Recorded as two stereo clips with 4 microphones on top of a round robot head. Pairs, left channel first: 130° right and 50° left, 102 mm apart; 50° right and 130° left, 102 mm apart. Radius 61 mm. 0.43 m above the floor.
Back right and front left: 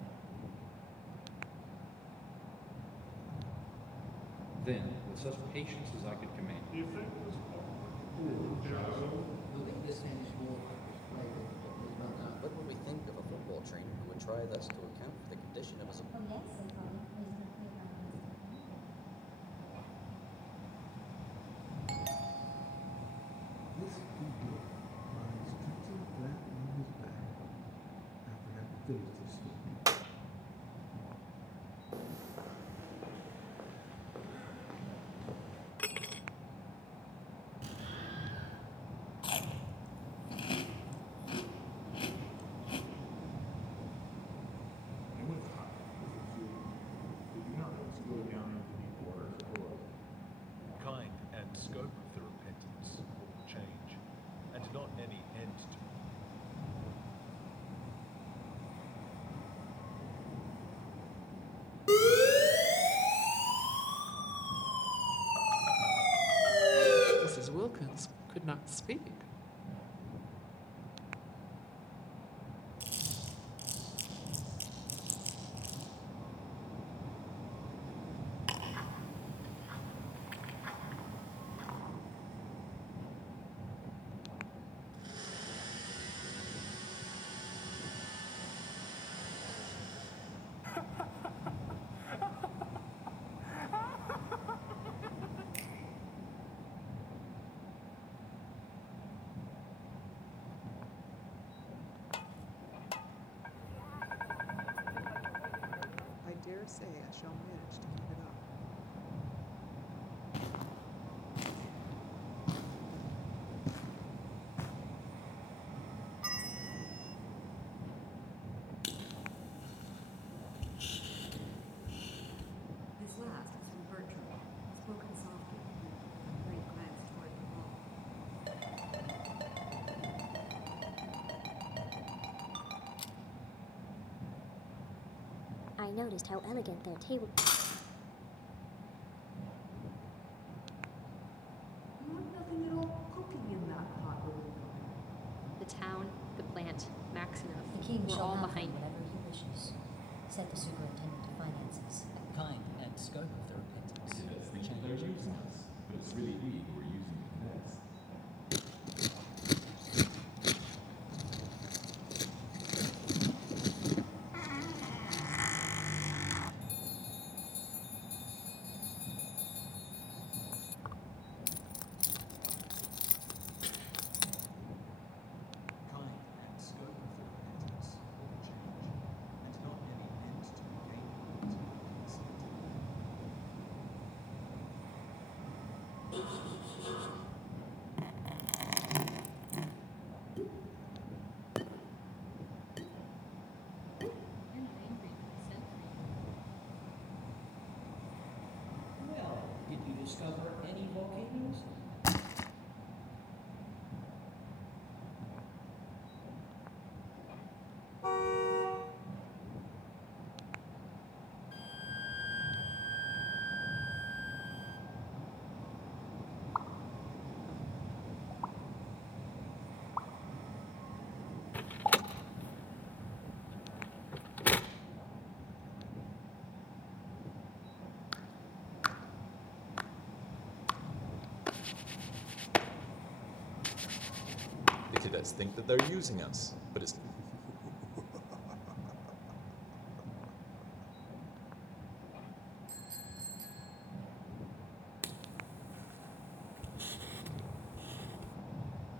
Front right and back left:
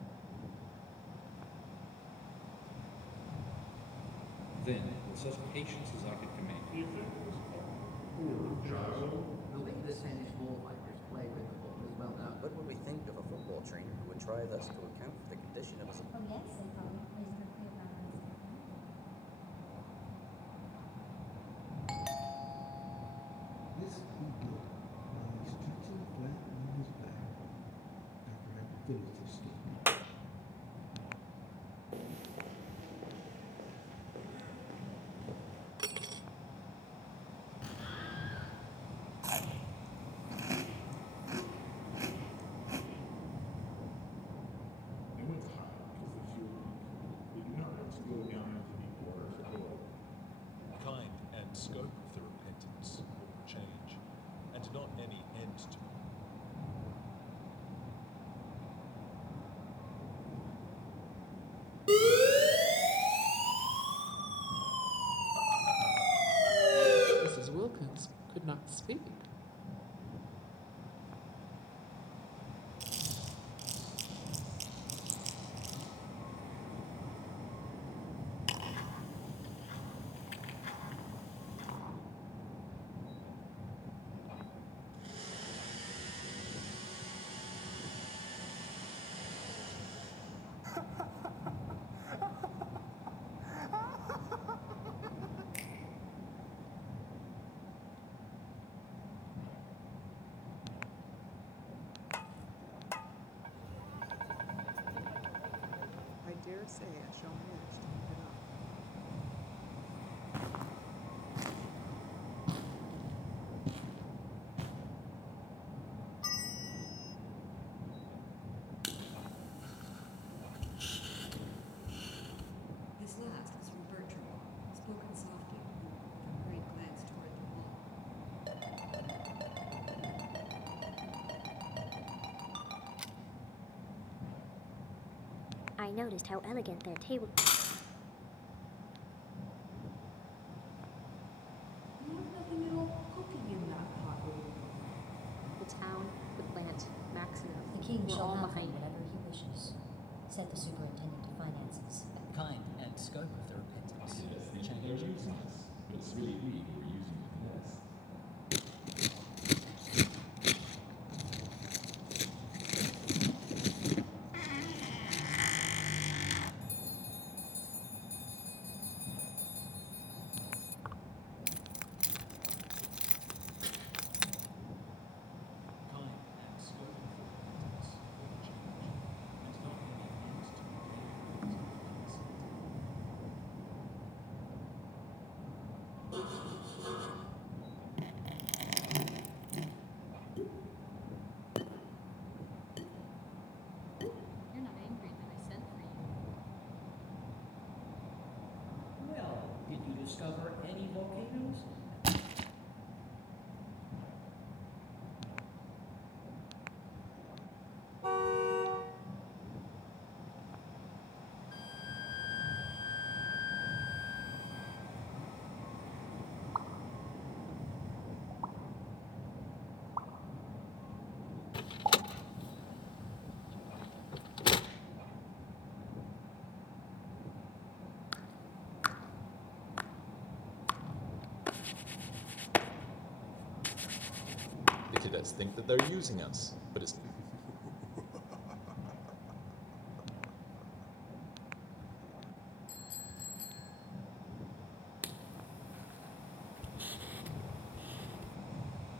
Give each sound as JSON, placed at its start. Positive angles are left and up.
{"t": 4.6, "sound": "a man speaking", "azimuth_deg": -30, "distance_m": 7.0}
{"t": 6.7, "sound": "a man speaking", "azimuth_deg": 135, "distance_m": 6.0}
{"t": 8.2, "sound": "a man speaking", "azimuth_deg": 60, "distance_m": 6.5}
{"t": 9.5, "sound": "a man speaking", "azimuth_deg": -160, "distance_m": 4.0}
{"t": 12.4, "sound": "a man speaking", "azimuth_deg": -170, "distance_m": 2.5}
{"t": 16.1, "sound": "a woman speaking", "azimuth_deg": 5, "distance_m": 3.5}
{"t": 21.9, "sound": "a doorbell", "azimuth_deg": 45, "distance_m": 4.0}
{"t": 23.8, "sound": "a man speaking", "azimuth_deg": -45, "distance_m": 4.5}
{"t": 29.9, "sound": "a clap", "azimuth_deg": 75, "distance_m": 0.8}
{"t": 31.9, "sound": "footsteps", "azimuth_deg": 105, "distance_m": 2.5}
{"t": 35.8, "sound": "cutlery clinking", "azimuth_deg": 160, "distance_m": 0.6}
{"t": 37.6, "sound": "an explosion", "azimuth_deg": 30, "distance_m": 7.0}
{"t": 39.2, "sound": "chewing", "azimuth_deg": -170, "distance_m": 2.0}
{"t": 45.1, "sound": "a man speaking", "azimuth_deg": -25, "distance_m": 4.5}
{"t": 50.8, "sound": "a man speaking", "azimuth_deg": -25, "distance_m": 2.0}
{"t": 61.9, "sound": "a siren", "azimuth_deg": 170, "distance_m": 6.5}
{"t": 67.2, "sound": "a woman speaking", "azimuth_deg": 140, "distance_m": 1.4}
{"t": 72.8, "sound": "chewing", "azimuth_deg": 120, "distance_m": 5.0}
{"t": 78.5, "sound": "ticking", "azimuth_deg": -30, "distance_m": 6.5}
{"t": 84.9, "sound": "a blender", "azimuth_deg": 95, "distance_m": 6.5}
{"t": 90.6, "sound": "laughter", "azimuth_deg": 165, "distance_m": 1.4}
{"t": 95.5, "sound": "a finger snap", "azimuth_deg": 45, "distance_m": 4.0}
{"t": 102.1, "sound": "tapping", "azimuth_deg": -115, "distance_m": 0.9}
{"t": 103.4, "sound": "tapping", "azimuth_deg": 155, "distance_m": 0.6}
{"t": 106.2, "sound": "a woman speaking", "azimuth_deg": -175, "distance_m": 1.1}
{"t": 110.3, "sound": "footsteps", "azimuth_deg": -160, "distance_m": 3.5}
{"t": 116.2, "sound": "a bell", "azimuth_deg": -25, "distance_m": 1.0}
{"t": 118.8, "sound": "writing", "azimuth_deg": -140, "distance_m": 6.0}
{"t": 123.0, "sound": "a woman speaking", "azimuth_deg": -25, "distance_m": 6.5}
{"t": 128.5, "sound": "a ringtone", "azimuth_deg": 85, "distance_m": 4.5}
{"t": 133.0, "sound": "a camera shutter", "azimuth_deg": -150, "distance_m": 1.3}
{"t": 135.8, "sound": "a woman speaking", "azimuth_deg": -120, "distance_m": 0.9}
{"t": 137.4, "sound": "breaking glass", "azimuth_deg": -85, "distance_m": 2.0}
{"t": 142.0, "sound": "a woman speaking", "azimuth_deg": 175, "distance_m": 7.5}
{"t": 145.6, "sound": "a woman speaking", "azimuth_deg": 135, "distance_m": 1.3}
{"t": 147.7, "sound": "a woman speaking", "azimuth_deg": 90, "distance_m": 3.0}
{"t": 152.3, "sound": "a man speaking", "azimuth_deg": -90, "distance_m": 3.5}
{"t": 154.0, "sound": "a man speaking", "azimuth_deg": 125, "distance_m": 4.5}
{"t": 158.5, "sound": "scissors", "azimuth_deg": -80, "distance_m": 1.1}
{"t": 164.3, "sound": "a squeak", "azimuth_deg": -65, "distance_m": 0.9}
{"t": 166.6, "sound": "a bell", "azimuth_deg": -115, "distance_m": 0.8}
{"t": 170.8, "sound": "keys jangling", "azimuth_deg": -150, "distance_m": 0.5}
{"t": 173.6, "sound": "chopping", "azimuth_deg": -175, "distance_m": 4.5}
{"t": 175.8, "sound": "a man speaking", "azimuth_deg": 170, "distance_m": 5.0}
{"t": 181.4, "sound": "knocking", "azimuth_deg": -165, "distance_m": 1.7}
{"t": 186.1, "sound": "dishes clattering", "azimuth_deg": -175, "distance_m": 9.0}
{"t": 188.0, "sound": "dripping", "azimuth_deg": 120, "distance_m": 1.6}
{"t": 190.4, "sound": "a pop", "azimuth_deg": -45, "distance_m": 2.5}
{"t": 194.5, "sound": "a woman speaking", "azimuth_deg": -140, "distance_m": 4.0}
{"t": 199.0, "sound": "a man speaking", "azimuth_deg": 25, "distance_m": 9.5}
{"t": 202.0, "sound": "a splash", "azimuth_deg": 165, "distance_m": 0.6}
{"t": 208.0, "sound": "a car horn", "azimuth_deg": 165, "distance_m": 9.0}
{"t": 211.5, "sound": "a flute", "azimuth_deg": -100, "distance_m": 2.5}
{"t": 216.6, "sound": "a pop", "azimuth_deg": 155, "distance_m": 1.7}
{"t": 221.5, "sound": "a door slam", "azimuth_deg": -65, "distance_m": 0.9}
{"t": 228.1, "sound": "a clap", "azimuth_deg": -85, "distance_m": 0.7}
{"t": 234.9, "sound": "a man speaking", "azimuth_deg": 95, "distance_m": 1.5}
{"t": 237.0, "sound": "laughter", "azimuth_deg": 55, "distance_m": 1.2}
{"t": 242.7, "sound": "a bicycle bell", "azimuth_deg": -5, "distance_m": 7.0}
{"t": 245.0, "sound": "writing", "azimuth_deg": 85, "distance_m": 1.3}